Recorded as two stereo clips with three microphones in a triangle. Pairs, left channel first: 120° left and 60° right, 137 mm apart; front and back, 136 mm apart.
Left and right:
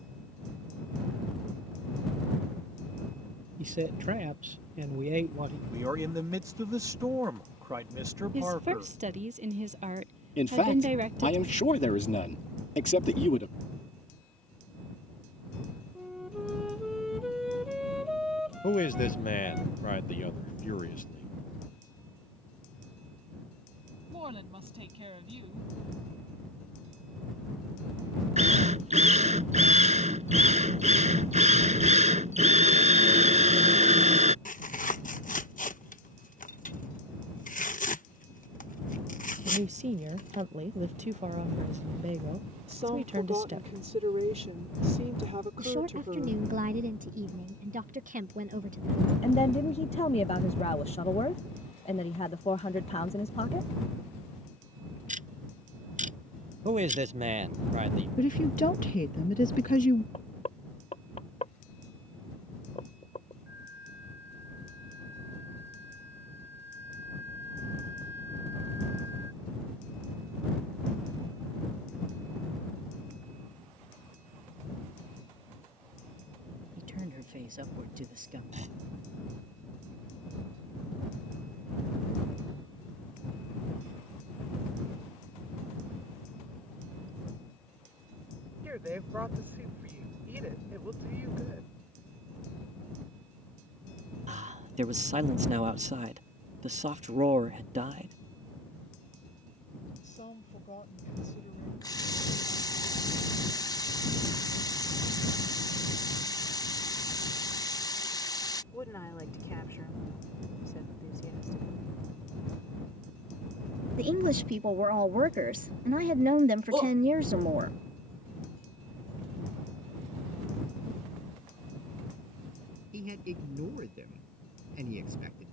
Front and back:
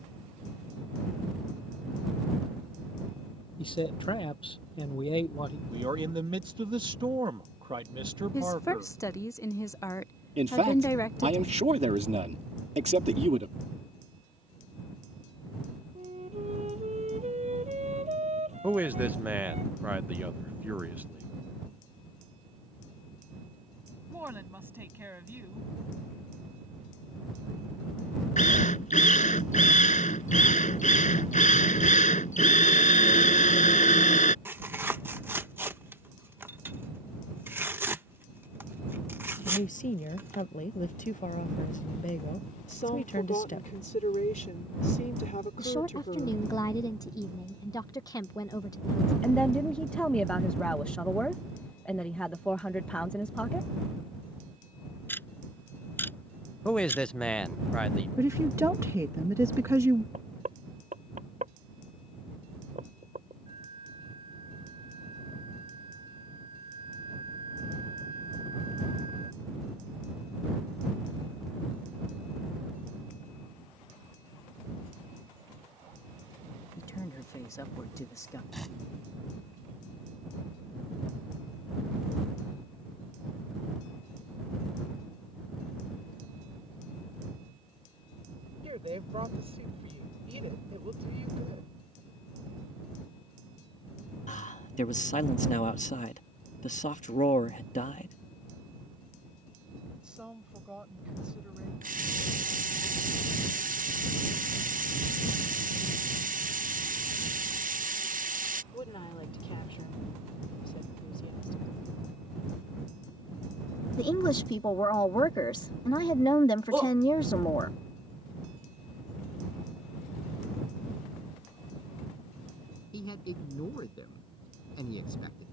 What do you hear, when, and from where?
3.6 s a man speaking: 50° right
5.7 s a man speaking: 125° right
8.3 s a woman speaking: 65° right
10.4 s a man speaking: 145° left
15.9 s a flute: 145° right
18.6 s a man speaking: 105° left
24.1 s a woman speaking: 105° right
28.4 s a drill: 25° right
34.5 s tearing paper: 105° left
39.5 s a woman speaking: 25° right
42.7 s a woman speaking: 20° right
45.6 s a woman speaking: 65° right
49.2 s a woman speaking: 80° left
55.1 s ticking: 75° right
56.6 s a man speaking: 85° right
58.2 s a woman speaking: 115° left
60.1 s knocking: 155° left
63.5 s a flute: 10° left
76.8 s a man speaking: 70° right
78.5 s tearing paper: 90° right
88.6 s a woman speaking: 135° right
94.3 s a man speaking: 30° right
100.0 s a woman speaking: 95° left
101.8 s a running tap: straight behind
108.7 s a woman speaking: 50° left
114.0 s a woman speaking: 60° right
116.7 s a shout: 105° right
122.9 s a man speaking: 55° right